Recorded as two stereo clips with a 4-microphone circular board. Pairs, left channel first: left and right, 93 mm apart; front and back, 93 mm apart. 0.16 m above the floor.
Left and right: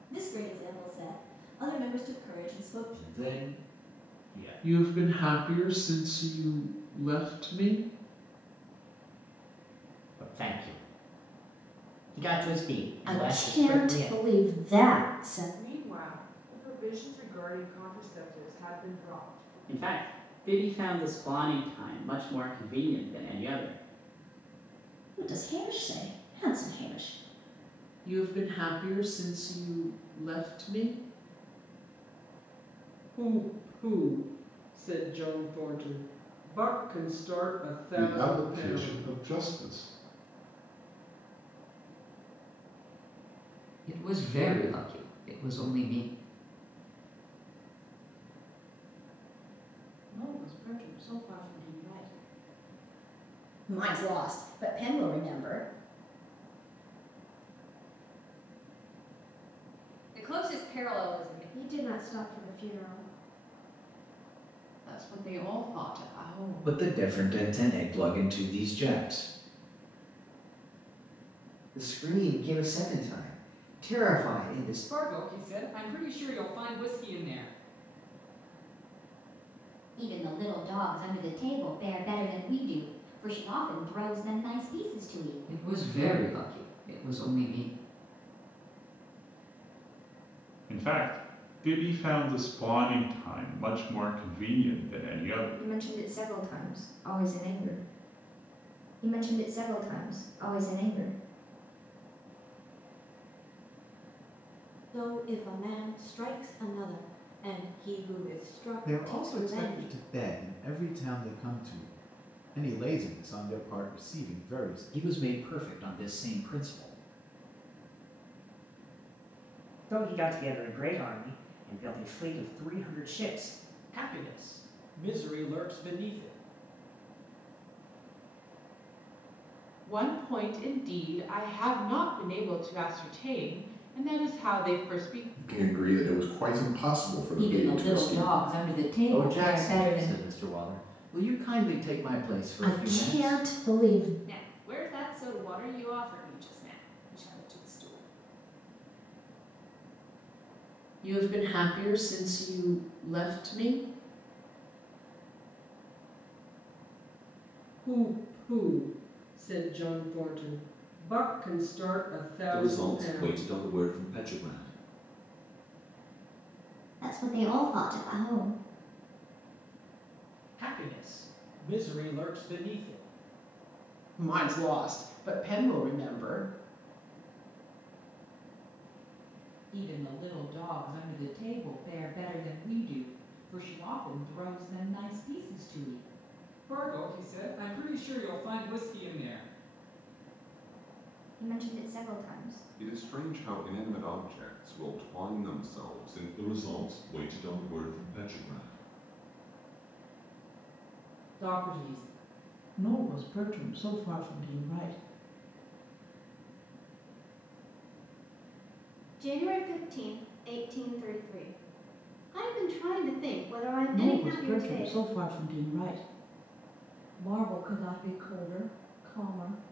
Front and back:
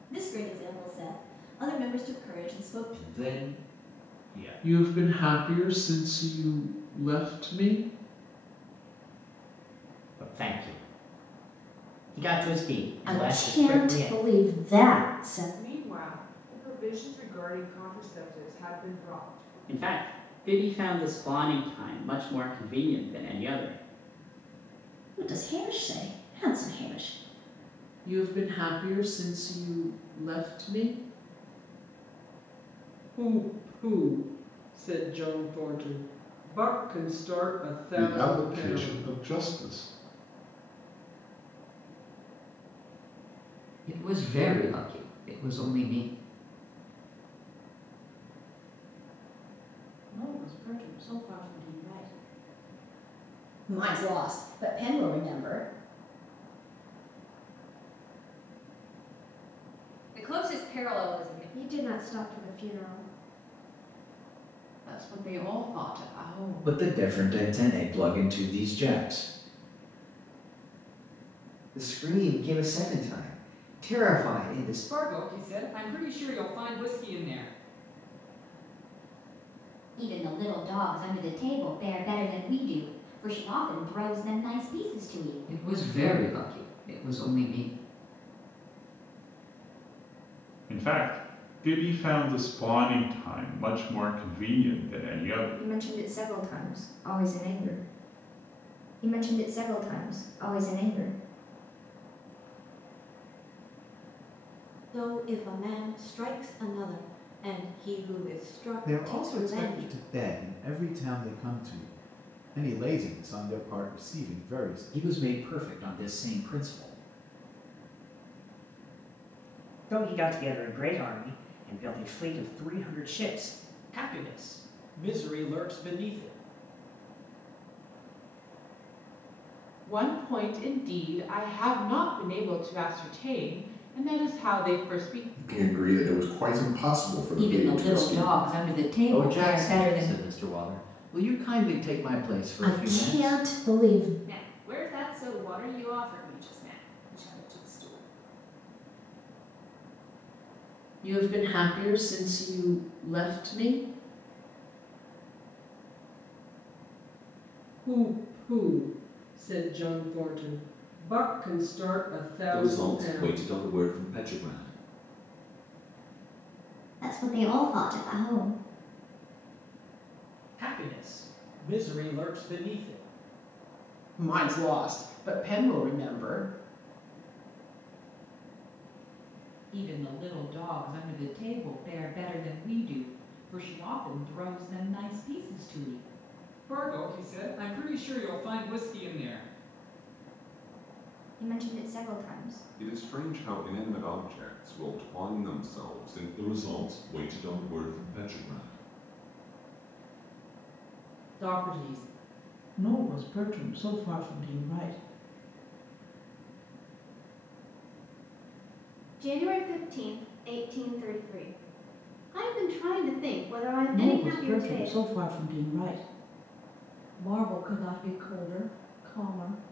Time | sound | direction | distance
0.1 | a woman speaking | 60° right | 1.6 m
2.9 | a man speaking | 110° right | 1.3 m
4.6 | a woman speaking | 25° right | 1.3 m
10.2 | a man speaking | 135° right | 1.2 m
13.1 | a woman speaking | 25° right | 1.1 m
15.6 | a woman speaking | 45° right | 1.9 m
19.7 | a man speaking | 120° right | 1.9 m
25.2 | a woman speaking | 115° right | 2 m
28.1 | a woman speaking | 170° right | 1.6 m
33.2 | a woman speaking | 125° right | 1.1 m
38.0 | a man speaking | 85° right | 1.4 m
43.9 | a man speaking | 175° left | 1.0 m
50.1 | a woman speaking | 165° right | 1.8 m
53.7 | a woman speaking | 170° right | 2 m
60.1 | a woman speaking | 15° right | 1.1 m
61.5 | a woman speaking | 55° left | 1.6 m
64.9 | a woman speaking | 150° right | 1.0 m
66.7 | a man speaking | 170° right | 1.7 m
71.8 | a man speaking | 150° right | 1.9 m
74.9 | a man speaking | 145° right | 1.1 m
80.0 | a woman speaking | 30° right | 2 m
85.5 | a man speaking | 80° right | 1.5 m
90.7 | a man speaking | 20° right | 1.0 m
95.6 | a woman speaking | 20° left | 1.1 m
99.0 | a woman speaking | 50° right | 1.9 m
104.9 | a woman speaking | 70° left | 1.4 m
108.8 | a man speaking | 155° left | 1.2 m
114.9 | a man speaking | 170° right | 1.4 m
119.9 | a man speaking | 50° right | 1.4 m
123.9 | a man speaking | 65° right | 1.1 m
129.9 | a woman speaking | straight ahead | 1.1 m
135.4 | a man speaking | 150° right | 1.3 m
137.4 | a woman speaking | 105° left | 1.6 m
139.1 | a man speaking | 60° right | 1.2 m
142.6 | a woman speaking | 160° left | 1.6 m
144.3 | a woman speaking | 170° left | 1.2 m
151.0 | a woman speaking | 10° right | 1.0 m
157.9 | a woman speaking | 170° left | 1.9 m
162.5 | a man speaking | 10° left | 1.4 m
167.0 | a woman speaking | 40° right | 1.5 m
170.6 | a man speaking | 140° right | 1.5 m
174.2 | a woman speaking | 25° right | 1.1 m
179.7 | a woman speaking | 110° right | 2 m
186.7 | a man speaking | 105° right | 1.6 m
191.4 | a woman speaking | 65° right | 1.3 m
192.8 | a man speaking | 35° right | 1.2 m
196.4 | a man speaking | 150° left | 2.0 m
201.4 | a man speaking | 90° right | 1.7 m
202.8 | a woman speaking | 35° left | 1.7 m
209.2 | a woman speaking | 170° right | 1.4 m
213.9 | a woman speaking | 160° left | 1.3 m
217.2 | a woman speaking | 25° right | 1.6 m